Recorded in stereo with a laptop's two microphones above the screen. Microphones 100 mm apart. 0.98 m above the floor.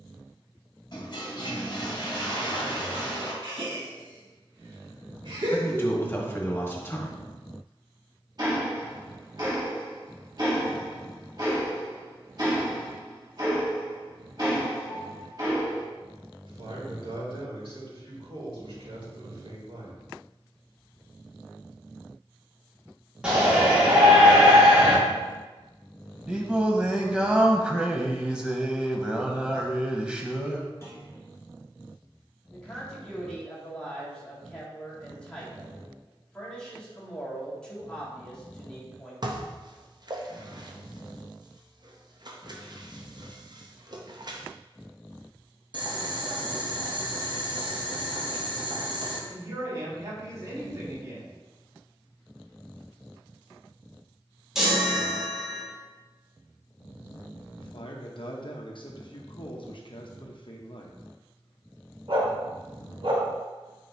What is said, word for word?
Then you do it without further loss of time. Fire had died down except a few coals which cast but a faint light. People think I'm crazy, but I'm not really sure. The contiguity of the lives of Kepler and Tycho furnishes a moral too obvious to need pointing out. And here I am, happy as anything again. Fire had died down except a few coals which cast but a faint light.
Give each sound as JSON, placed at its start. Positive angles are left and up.
{"t": 0.9, "sound": "a toilet flushing", "side_deg": 45, "distance_m": 1.8}
{"t": 3.4, "sound": "a gasp", "side_deg": -60, "distance_m": 1.7}
{"t": 5.5, "sound": "a man speaking", "side_deg": 20, "distance_m": 1.6}
{"t": 8.4, "sound": "ticking", "side_deg": -45, "distance_m": 2.0}
{"t": 14.9, "sound": "a piano", "side_deg": 30, "distance_m": 1.5}
{"t": 16.4, "sound": "a man speaking", "side_deg": -70, "distance_m": 3.0}
{"t": 23.2, "sound": "a shout", "side_deg": -10, "distance_m": 2.5}
{"t": 26.3, "sound": "singing", "side_deg": -10, "distance_m": 1.0}
{"t": 30.8, "sound": "a clunk", "side_deg": 25, "distance_m": 1.8}
{"t": 32.5, "sound": "a man speaking", "side_deg": 10, "distance_m": 1.9}
{"t": 39.2, "sound": "dishes clattering", "side_deg": -50, "distance_m": 0.6}
{"t": 45.7, "sound": "boiling", "side_deg": -50, "distance_m": 1.0}
{"t": 49.3, "sound": "a man speaking", "side_deg": -40, "distance_m": 1.8}
{"t": 54.5, "sound": "a chime", "side_deg": -5, "distance_m": 1.6}
{"t": 57.6, "sound": "a man speaking", "side_deg": 60, "distance_m": 0.9}
{"t": 62.1, "sound": "a dog barking", "side_deg": -60, "distance_m": 1.4}